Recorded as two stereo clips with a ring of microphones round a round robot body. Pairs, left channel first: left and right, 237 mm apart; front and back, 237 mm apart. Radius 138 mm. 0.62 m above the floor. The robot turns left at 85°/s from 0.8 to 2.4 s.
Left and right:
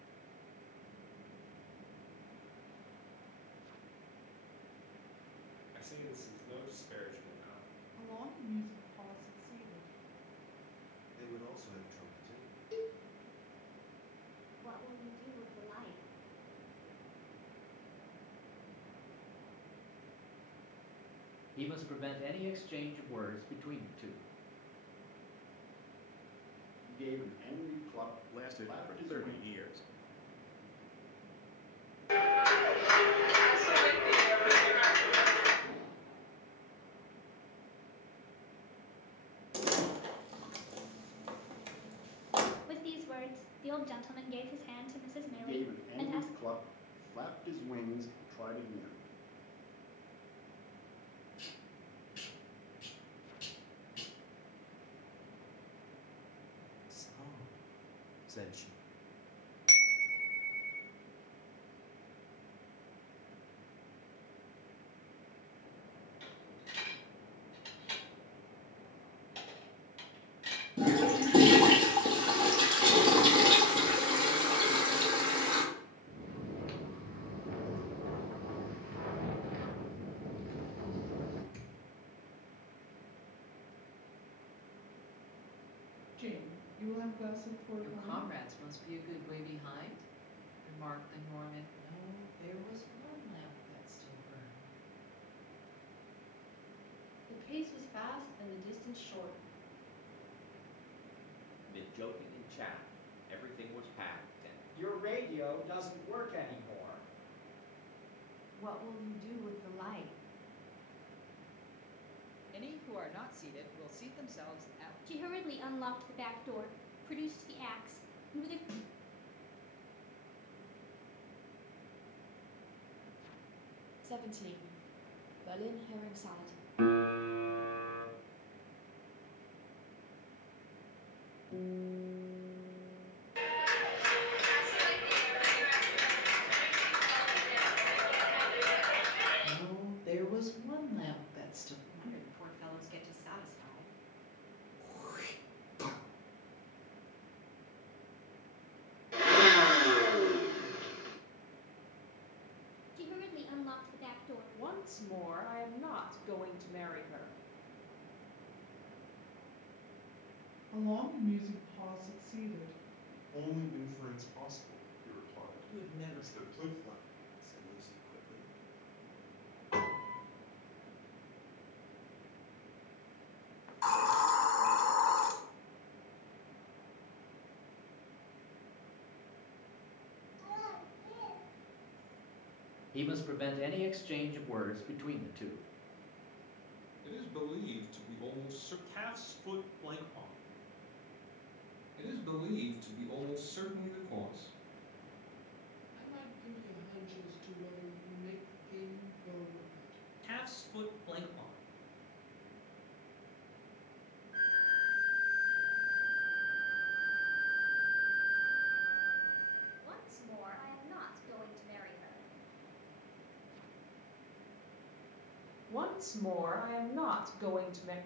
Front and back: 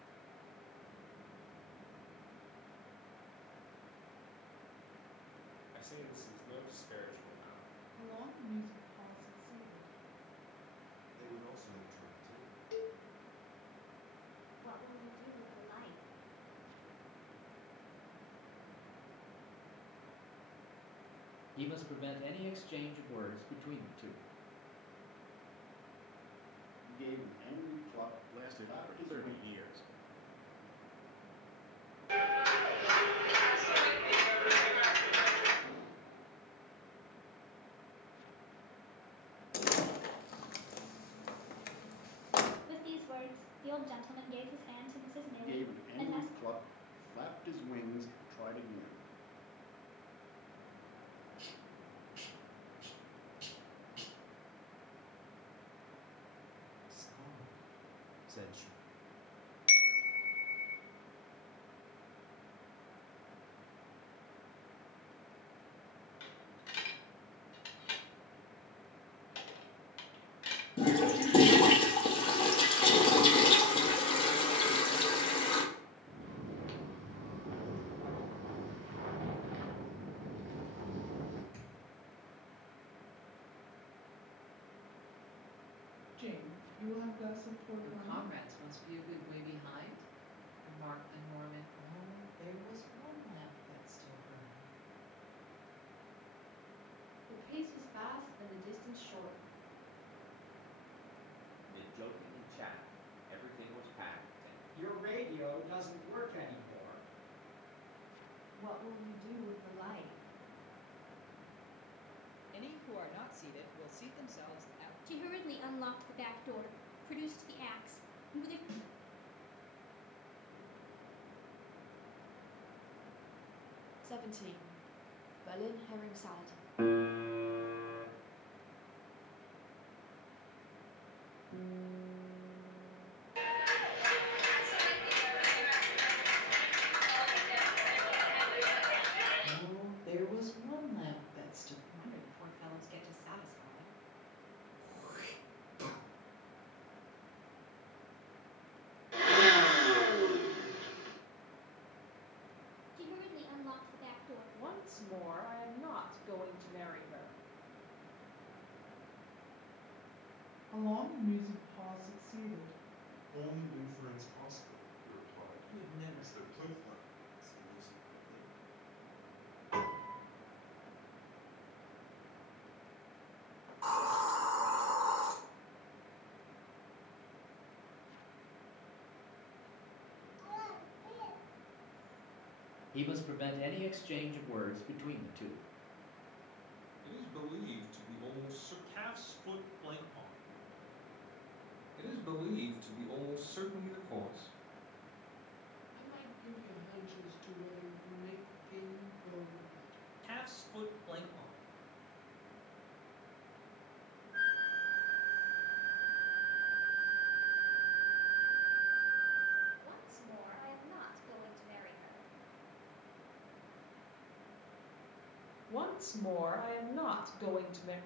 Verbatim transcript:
I say this is no disparagement now. A lot of music Paul succeeded. They would also have trumpeted. What will you do with the light? He must prevent any exchange of words between the two. He gave an angry cluck, lasted for thirty years. With these words, the old gentleman gave his hand to Missus Merry. He gave an angry and cluck, flapped his wings, and trotted away. "Song," said she. Jane, you will have a glass of port wine? Your comrades must be a good way behind, remarked the Norman. No, there was one lamp that still burned. The pace was fast and the distance short. Amid joking and chat, everything was packed and... Your radio doesn't work anymore. What will you do with the light? Any who are not seated will seat themselves out. She hurriedly unlocked the back door, produced the axe, and with a... seventeen. Berlin herring salad. No, there was one lamp that still... No wonder the poor fellows get dissatisfied. She hurriedly unlocked the back door. Once more, I am not going to marry her. A long music pause succeeded. Only inference possible, he replied. You would never... It's the cliff lamp, said Lucy quickly. He must prevent any exchange of words between the two. It is believed to be almost calf's foot blank pond. It is believed to be almost certainly the cause. I'd like to give you a hunch as to whether you make the game go or not. Calf's foot blank pond. Once more, I am not going to marry her. Once more, I am not going to marry her.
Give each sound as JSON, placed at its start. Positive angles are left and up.
{"t": 5.7, "sound": "a man speaking", "azimuth_deg": -50, "distance_m": 1.0}
{"t": 8.0, "sound": "a woman speaking", "azimuth_deg": -160, "distance_m": 1.0}
{"t": 11.2, "sound": "a man speaking", "azimuth_deg": -170, "distance_m": 2.5}
{"t": 12.7, "sound": "a cowbell", "azimuth_deg": 15, "distance_m": 0.6}
{"t": 14.6, "sound": "a woman speaking", "azimuth_deg": -35, "distance_m": 1.5}
{"t": 21.6, "sound": "a man speaking", "azimuth_deg": 15, "distance_m": 0.7}
{"t": 26.9, "sound": "a man speaking", "azimuth_deg": -5, "distance_m": 1.4}
{"t": 28.3, "sound": "a man speaking", "azimuth_deg": 140, "distance_m": 0.5}
{"t": 32.1, "sound": "a clap", "azimuth_deg": 165, "distance_m": 2.5}
{"t": 35.6, "sound": "an explosion", "azimuth_deg": -90, "distance_m": 2.0}
{"t": 39.5, "sound": "a door slam", "azimuth_deg": -35, "distance_m": 0.5}
{"t": 42.7, "sound": "a woman speaking", "azimuth_deg": 170, "distance_m": 0.9}
{"t": 45.3, "sound": "a man speaking", "azimuth_deg": 20, "distance_m": 0.7}
{"t": 51.4, "sound": "tape being pulled", "azimuth_deg": 145, "distance_m": 1.9}
{"t": 56.9, "sound": "a man speaking", "azimuth_deg": 140, "distance_m": 0.6}
{"t": 59.7, "sound": "a chime", "azimuth_deg": -35, "distance_m": 0.6}
{"t": 66.2, "sound": "a dropped coin", "azimuth_deg": -25, "distance_m": 1.1}
{"t": 70.8, "sound": "a toilet flushing", "azimuth_deg": -40, "distance_m": 0.7}
{"t": 76.1, "sound": "snoring", "azimuth_deg": -140, "distance_m": 1.0}
{"t": 81.5, "sound": "a thud", "azimuth_deg": -160, "distance_m": 2.5}
{"t": 86.2, "sound": "a woman speaking", "azimuth_deg": -120, "distance_m": 1.3}
{"t": 87.8, "sound": "a woman speaking", "azimuth_deg": 165, "distance_m": 1.8}
{"t": 91.8, "sound": "a woman speaking", "azimuth_deg": -105, "distance_m": 2.0}
{"t": 97.3, "sound": "a woman speaking", "azimuth_deg": 140, "distance_m": 1.5}
{"t": 101.7, "sound": "a man speaking", "azimuth_deg": 115, "distance_m": 0.6}
{"t": 104.7, "sound": "a man speaking", "azimuth_deg": 150, "distance_m": 2.0}
{"t": 108.6, "sound": "a woman speaking", "azimuth_deg": 165, "distance_m": 1.0}
{"t": 112.5, "sound": "a woman speaking", "azimuth_deg": 5, "distance_m": 0.5}
{"t": 115.1, "sound": "a woman speaking", "azimuth_deg": 10, "distance_m": 0.7}
{"t": 118.7, "sound": "a snare drum", "azimuth_deg": 170, "distance_m": 1.4}
{"t": 124.0, "sound": "a woman speaking", "azimuth_deg": -80, "distance_m": 0.6}
{"t": 126.8, "sound": "a piano", "azimuth_deg": -100, "distance_m": 0.5}
{"t": 131.5, "sound": "a guitar", "azimuth_deg": 160, "distance_m": 1.1}
{"t": 133.3, "sound": "a clap", "azimuth_deg": -130, "distance_m": 1.9}
{"t": 139.4, "sound": "a woman speaking", "azimuth_deg": 55, "distance_m": 0.8}
{"t": 141.9, "sound": "a woman speaking", "azimuth_deg": -135, "distance_m": 1.5}
{"t": 144.8, "sound": "throat clearing", "azimuth_deg": 165, "distance_m": 1.6}
{"t": 149.1, "sound": "a blender", "azimuth_deg": -140, "distance_m": 1.7}
{"t": 153.0, "sound": "a woman speaking", "azimuth_deg": 130, "distance_m": 0.7}
{"t": 154.6, "sound": "a woman speaking", "azimuth_deg": 80, "distance_m": 0.6}
{"t": 160.7, "sound": "a woman speaking", "azimuth_deg": -105, "distance_m": 0.9}
{"t": 163.1, "sound": "a man speaking", "azimuth_deg": 160, "distance_m": 2.5}
{"t": 165.7, "sound": "a man speaking", "azimuth_deg": 40, "distance_m": 1.3}
{"t": 169.7, "sound": "a piano", "azimuth_deg": 155, "distance_m": 1.8}
{"t": 173.7, "sound": "a hiss", "azimuth_deg": 110, "distance_m": 0.9}
{"t": 180.4, "sound": "a child speaking", "azimuth_deg": -90, "distance_m": 2.0}
{"t": 182.9, "sound": "a man speaking", "azimuth_deg": 10, "distance_m": 0.8}
{"t": 187.0, "sound": "a man speaking", "azimuth_deg": 140, "distance_m": 1.1}
{"t": 188.9, "sound": "a man speaking", "azimuth_deg": -165, "distance_m": 1.1}
{"t": 192.0, "sound": "a man speaking", "azimuth_deg": -100, "distance_m": 1.0}
{"t": 195.9, "sound": "a woman speaking", "azimuth_deg": -40, "distance_m": 1.5}
{"t": 200.2, "sound": "a man speaking", "azimuth_deg": 90, "distance_m": 1.0}
{"t": 204.3, "sound": "a flute", "azimuth_deg": -175, "distance_m": 2.5}
{"t": 209.8, "sound": "a woman speaking", "azimuth_deg": -125, "distance_m": 0.9}
{"t": 215.7, "sound": "a woman speaking", "azimuth_deg": -35, "distance_m": 0.8}